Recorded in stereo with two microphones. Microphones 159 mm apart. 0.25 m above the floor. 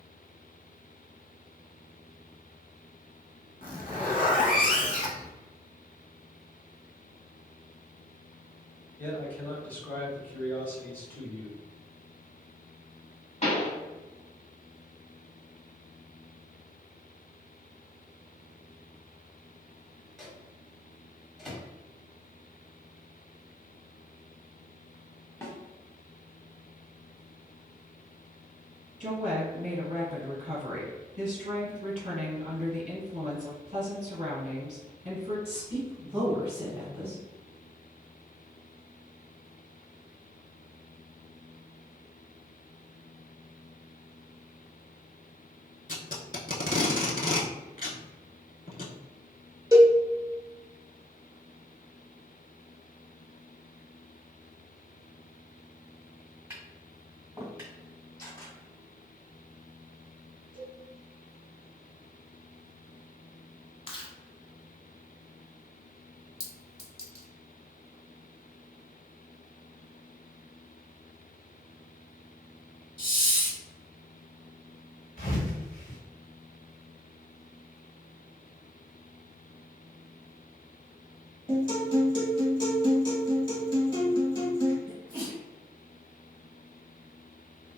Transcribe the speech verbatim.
Yet I cannot describe the curiosities to you. Joeg made a rapid recovery, his strength returning under the influence of pleasant surroundings and fruit. Speak lower, said Atlas.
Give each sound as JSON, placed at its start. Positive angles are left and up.
{"t": 3.6, "sound": "a zipper", "side_deg": 55, "distance_m": 0.7}
{"t": 9.0, "sound": "a man speaking", "side_deg": 10, "distance_m": 1.0}
{"t": 13.4, "sound": "a pop", "side_deg": 50, "distance_m": 1.2}
{"t": 20.2, "sound": "a microwave", "side_deg": 5, "distance_m": 0.8}
{"t": 25.4, "sound": "a snare drum", "side_deg": 15, "distance_m": 0.7}
{"t": 29.0, "sound": "a woman speaking", "side_deg": -40, "distance_m": 1.2}
{"t": 35.5, "sound": "a woman speaking", "side_deg": -15, "distance_m": 1.6}
{"t": 45.9, "sound": "tape being pulled", "side_deg": 60, "distance_m": 0.6}
{"t": 49.7, "sound": "a cowbell", "side_deg": -20, "distance_m": 1.0}
{"t": 56.5, "sound": "tapping", "side_deg": -10, "distance_m": 1.7}
{"t": 58.2, "sound": "a camera shutter", "side_deg": 20, "distance_m": 1.7}
{"t": 60.5, "sound": "a cowbell", "side_deg": 45, "distance_m": 1.9}
{"t": 63.9, "sound": "chewing", "side_deg": 35, "distance_m": 0.5}
{"t": 66.4, "sound": "a clink", "side_deg": -40, "distance_m": 0.9}
{"t": 73.0, "sound": "a hiss", "side_deg": -40, "distance_m": 1.0}
{"t": 75.2, "sound": "a thud", "side_deg": 65, "distance_m": 1.5}
{"t": 81.5, "sound": "a guitar", "side_deg": 30, "distance_m": 1.3}
{"t": 84.9, "sound": "a sneeze", "side_deg": -15, "distance_m": 1.8}